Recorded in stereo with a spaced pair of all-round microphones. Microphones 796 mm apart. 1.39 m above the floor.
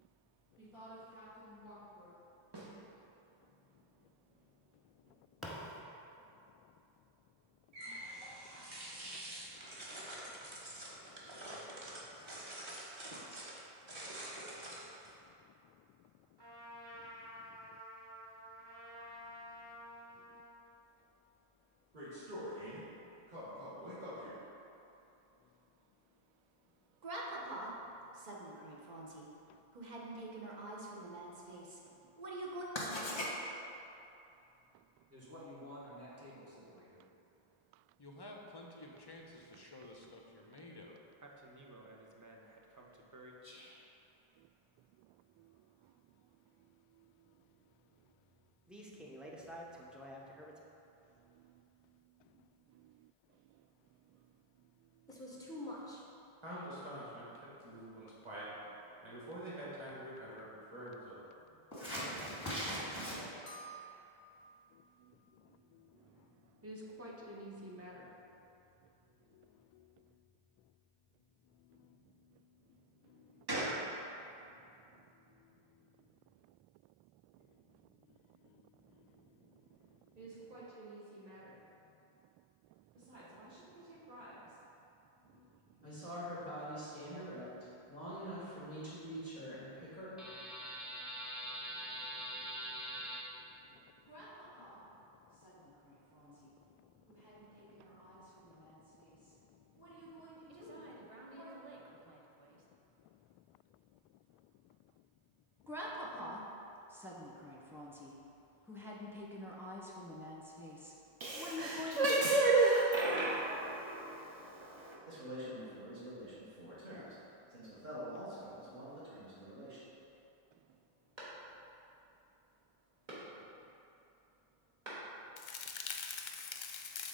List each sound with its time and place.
0.6 s a woman speaking: 5° right (ahead or behind), 1.7 m
2.5 s a snare drum: 30° right (ahead or behind), 1.0 m
5.4 s a thud: centre (ahead or behind), 0.9 m
7.7 s a running tap: 50° right (ahead or behind), 1.3 m
9.6 s keys jangling: 35° right (ahead or behind), 0.9 m
16.4 s a trumpet: 30° right (ahead or behind), 1.2 m
21.9 s a man speaking: 80° right, 1.7 m
27.0 s a woman speaking: 65° right (ahead or behind), 1.1 m
32.8 s writing: 55° left (ahead or behind), 1.0 m
35.1 s a man speaking: 20° right (ahead or behind), 1.3 m
38.0 s a man speaking: 35° left (ahead or behind), 0.6 m
41.2 s a man speaking: 25° right (ahead or behind), 0.6 m
43.4 s whispering: 35° left (ahead or behind), 1.5 m
48.7 s a man speaking: centre (ahead or behind), 0.7 m
55.1 s a woman speaking: 5° left (ahead or behind), 1.0 m
56.4 s a man speaking: 35° right (ahead or behind), 1.5 m
61.7 s scissors: 25° left (ahead or behind), 1.7 m
63.5 s a bell: 30° left (ahead or behind), 0.8 m
66.6 s a woman speaking: 20° right (ahead or behind), 0.8 m
73.5 s a gunshot: 30° right (ahead or behind), 0.9 m
80.2 s a woman speaking: 55° right (ahead or behind), 1.1 m
82.9 s a woman speaking: 85° right, 1.4 m
85.8 s a woman speaking: 5° left (ahead or behind), 2 m
90.2 s a buzzer: centre (ahead or behind), 0.7 m
94.0 s a woman speaking: 20° left (ahead or behind), 1.6 m
100.5 s a woman speaking: 45° right (ahead or behind), 1.0 m
105.7 s a woman speaking: 5° right (ahead or behind), 0.8 m
111.2 s a sneeze: 55° right (ahead or behind), 0.5 m
112.9 s a dropped coin: 40° right (ahead or behind), 0.8 m
115.1 s a man speaking: 65° right (ahead or behind), 1.3 m
121.2 s a clap: 70° right (ahead or behind), 1.6 m
125.4 s a crack: 75° left (ahead or behind), 0.6 m